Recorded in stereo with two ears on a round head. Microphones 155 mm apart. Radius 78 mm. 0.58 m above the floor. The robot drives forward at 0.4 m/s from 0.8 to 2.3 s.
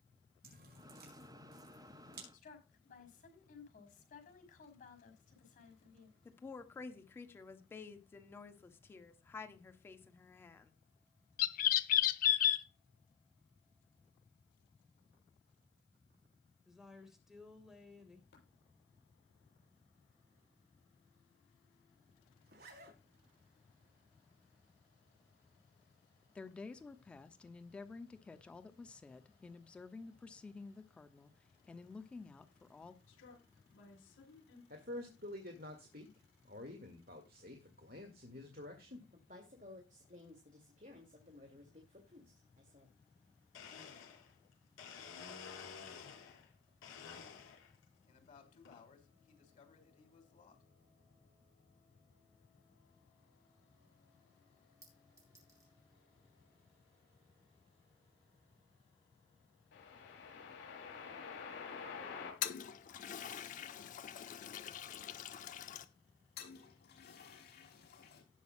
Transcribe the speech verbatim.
Struck by a sudden impulse, Beverly called Baldos to the side of the vehicle. The poor crazy creature was bathed in noiseless tears, hiding her face in her hand. Desire still lay in the... Their days were passed in endeavoring to catch all that was said, in observing the proceeding of the cardinal, and in looking out for all... Struck by a sudden... At first, Billy did not speak, or even vouchsafe a glance in his direction. The bicycle explains the disappearance of the murderer's big footprints, I said. In about two hours, he discovered that he was lost.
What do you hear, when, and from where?
0.4 s dripping: 55° right (ahead or behind), 5.5 m; by 2.2 s 60° right (ahead or behind), 5 m
2.3 s a woman speaking: 45° left (ahead or behind), 5 m
6.2 s a woman speaking: 15° left (ahead or behind), 1.3 m
11.4 s a bird: 50° left (ahead or behind), 0.7 m
16.6 s a woman speaking: centre (ahead or behind), 2.5 m
18.3 s tapping: 70° left (ahead or behind), 8 m
22.4 s a zipper: 65° right (ahead or behind), 1.9 m
26.4 s a woman speaking: 5° left (ahead or behind), 1.0 m
33.1 s a woman speaking: 85° left, 9.5 m
34.7 s a man speaking: 55° right (ahead or behind), 1.8 m
39.1 s a woman speaking: 40° right (ahead or behind), 2 m
43.5 s a blender: 85° left, 5 m
48.1 s a man speaking: 45° left (ahead or behind), 3 m
54.8 s a clink: 15° right (ahead or behind), 4 m
59.7 s a whoosh: 80° left, 9 m
62.4 s a toilet flushing: 50° left (ahead or behind), 1.1 m
66.4 s a toilet flushing: 65° left (ahead or behind), 6 m